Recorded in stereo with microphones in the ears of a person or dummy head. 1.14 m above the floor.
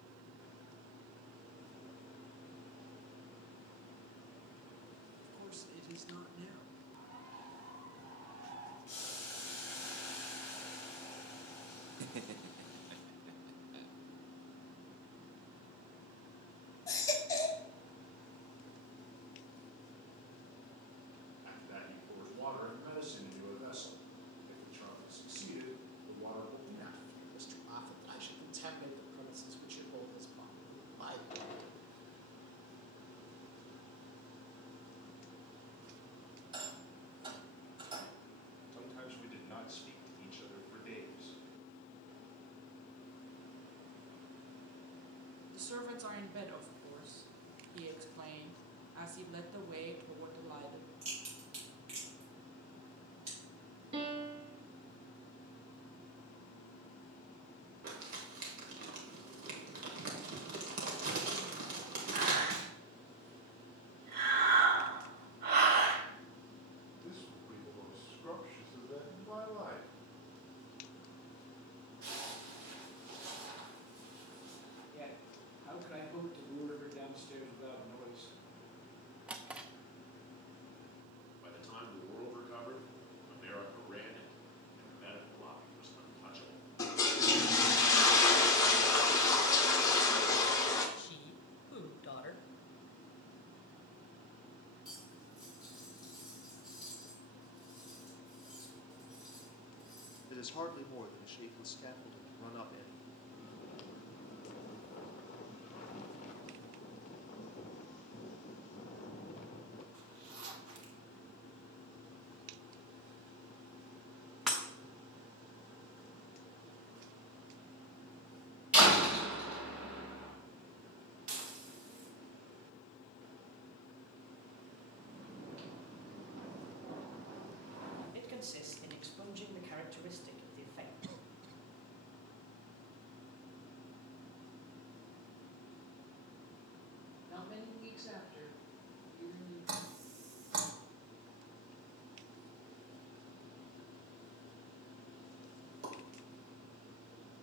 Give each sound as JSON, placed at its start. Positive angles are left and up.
{"t": 5.2, "sound": "a man speaking", "side_deg": -70, "distance_m": 1.0}
{"t": 6.9, "sound": "a bird", "side_deg": -80, "distance_m": 2.5}
{"t": 8.9, "sound": "boiling", "side_deg": 20, "distance_m": 2.5}
{"t": 12.0, "sound": "laughter", "side_deg": -70, "distance_m": 0.6}
{"t": 16.9, "sound": "a baby crying", "side_deg": 25, "distance_m": 0.8}
{"t": 21.4, "sound": "a man speaking", "side_deg": -70, "distance_m": 1.6}
{"t": 26.7, "sound": "a man speaking", "side_deg": -80, "distance_m": 1.9}
{"t": 31.3, "sound": "a gunshot", "side_deg": 35, "distance_m": 1.1}
{"t": 36.5, "sound": "a rattle", "side_deg": -30, "distance_m": 1.3}
{"t": 38.7, "sound": "a man speaking", "side_deg": 15, "distance_m": 3.0}
{"t": 45.5, "sound": "a woman speaking", "side_deg": -65, "distance_m": 1.0}
{"t": 51.0, "sound": "a crack", "side_deg": -35, "distance_m": 4.5}
{"t": 53.9, "sound": "a piano", "side_deg": -25, "distance_m": 1.3}
{"t": 57.8, "sound": "crumpling", "side_deg": -50, "distance_m": 1.4}
{"t": 62.1, "sound": "breathing", "side_deg": -55, "distance_m": 1.1}
{"t": 67.0, "sound": "a man speaking", "side_deg": 20, "distance_m": 3.5}
{"t": 72.0, "sound": "a zipper", "side_deg": -50, "distance_m": 3.5}
{"t": 74.9, "sound": "a man speaking", "side_deg": 0, "distance_m": 2.0}
{"t": 79.3, "sound": "a drawer", "side_deg": -15, "distance_m": 0.6}
{"t": 81.4, "sound": "a man speaking", "side_deg": 10, "distance_m": 4.5}
{"t": 86.8, "sound": "a toilet flushing", "side_deg": 25, "distance_m": 1.0}
{"t": 91.0, "sound": "a woman speaking", "side_deg": 55, "distance_m": 0.8}
{"t": 94.8, "sound": "cutlery clinking", "side_deg": 0, "distance_m": 2.0}
{"t": 100.3, "sound": "a man speaking", "side_deg": 30, "distance_m": 0.7}
{"t": 103.3, "sound": "snoring", "side_deg": 45, "distance_m": 0.8}
{"t": 109.9, "sound": "a zipper", "side_deg": -80, "distance_m": 1.6}
{"t": 114.5, "sound": "breaking glass", "side_deg": -5, "distance_m": 0.8}
{"t": 118.7, "sound": "a door slam", "side_deg": -5, "distance_m": 4.5}
{"t": 121.3, "sound": "dishes clattering", "side_deg": -40, "distance_m": 2.0}
{"t": 125.0, "sound": "snoring", "side_deg": -55, "distance_m": 3.5}
{"t": 128.1, "sound": "a man speaking", "side_deg": -50, "distance_m": 2.0}
{"t": 131.0, "sound": "a cough", "side_deg": -45, "distance_m": 0.6}
{"t": 137.2, "sound": "a woman speaking", "side_deg": -10, "distance_m": 3.5}
{"t": 139.7, "sound": "dripping", "side_deg": -65, "distance_m": 1.6}
{"t": 145.8, "sound": "a pop", "side_deg": -45, "distance_m": 2.5}